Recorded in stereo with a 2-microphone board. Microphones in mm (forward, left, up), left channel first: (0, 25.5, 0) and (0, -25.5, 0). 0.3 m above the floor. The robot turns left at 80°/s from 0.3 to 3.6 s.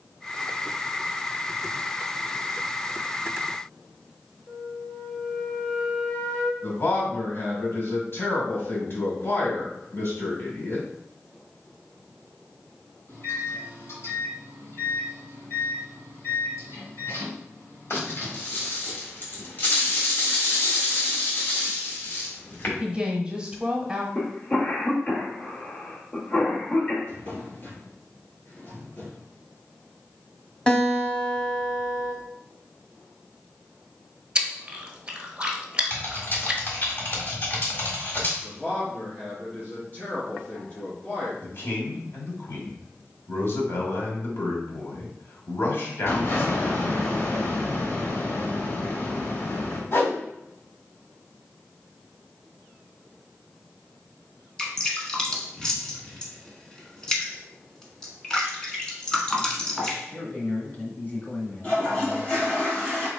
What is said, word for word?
The Wagner habit is a terrible thing to acquire, Mister Idiot. He gained just twelve hours. The Wagner habit is a terrible thing to acquire. The king and the queen, Rosabella and the bird boy, rushed down. You're ignorant and easygoing man.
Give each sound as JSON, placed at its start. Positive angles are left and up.
{"t": 4.5, "sound": "a flute", "side_deg": 20, "distance_m": 0.7}
{"t": 6.6, "sound": "a man speaking", "side_deg": 50, "distance_m": 2.0}
{"t": 13.1, "sound": "a microwave", "side_deg": 70, "distance_m": 2.5}
{"t": 17.9, "sound": "a rattle", "side_deg": 40, "distance_m": 1.6}
{"t": 22.8, "sound": "a woman speaking", "side_deg": -20, "distance_m": 1.1}
{"t": 24.1, "sound": "a cough", "side_deg": 30, "distance_m": 1.2}
{"t": 27.0, "sound": "a drawer", "side_deg": 35, "distance_m": 2.5}
{"t": 30.7, "sound": "a guitar", "side_deg": 20, "distance_m": 1.3}
{"t": 34.4, "sound": "chewing", "side_deg": -20, "distance_m": 1.0}
{"t": 35.9, "sound": "typing on a keyboard", "side_deg": 45, "distance_m": 1.6}
{"t": 38.4, "sound": "a man speaking", "side_deg": 35, "distance_m": 2.5}
{"t": 41.4, "sound": "a man speaking", "side_deg": 50, "distance_m": 1.8}
{"t": 46.1, "sound": "an explosion", "side_deg": 50, "distance_m": 1.6}
{"t": 49.9, "sound": "a whoosh", "side_deg": 55, "distance_m": 1.3}
{"t": 54.6, "sound": "dripping", "side_deg": 15, "distance_m": 1.1}
{"t": 60.1, "sound": "a man speaking", "side_deg": 35, "distance_m": 1.7}
{"t": 61.6, "sound": "a toilet flushing", "side_deg": 25, "distance_m": 1.8}